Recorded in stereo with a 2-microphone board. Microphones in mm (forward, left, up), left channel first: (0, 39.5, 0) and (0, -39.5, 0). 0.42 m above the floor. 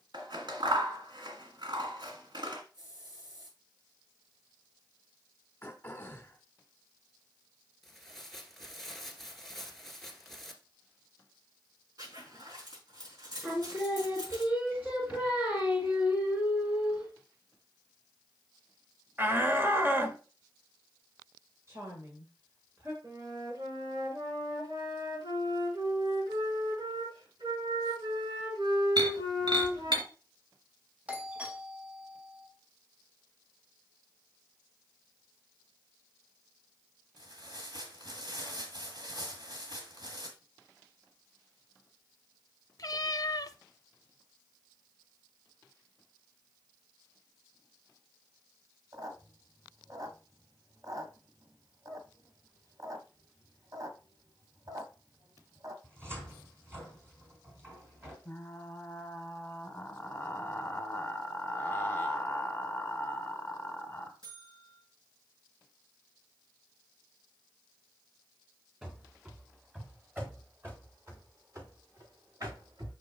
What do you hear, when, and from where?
0.1 s scissors: 70° right (ahead or behind), 1.6 m
2.7 s a hiss: 80° right, 5.5 m
5.6 s throat clearing: 25° left (ahead or behind), 1.3 m
7.8 s tearing paper: 5° left (ahead or behind), 1.6 m
12.0 s a zipper: 50° right (ahead or behind), 4.5 m
13.4 s singing: 25° right (ahead or behind), 2 m
19.2 s a shout: 25° right (ahead or behind), 1.2 m
21.7 s a woman speaking: 35° right (ahead or behind), 1.7 m
23.0 s a flute: 65° right (ahead or behind), 5.5 m
29.0 s breaking glass: 70° right (ahead or behind), 1.7 m
31.1 s a doorbell: 20° right (ahead or behind), 1.2 m
37.2 s tearing paper: 65° right (ahead or behind), 2 m
42.8 s a cat meowing: 45° left (ahead or behind), 0.6 m
48.9 s a squeak: 50° right (ahead or behind), 1.2 m
55.8 s a cupboard door: 35° right (ahead or behind), 3 m
58.2 s frying: 20° left (ahead or behind), 1.7 m
64.2 s a buzzer: 50° right (ahead or behind), 5 m
68.8 s running footsteps: 10° right (ahead or behind), 3 m; by 72.9 s 55° right (ahead or behind), 3 m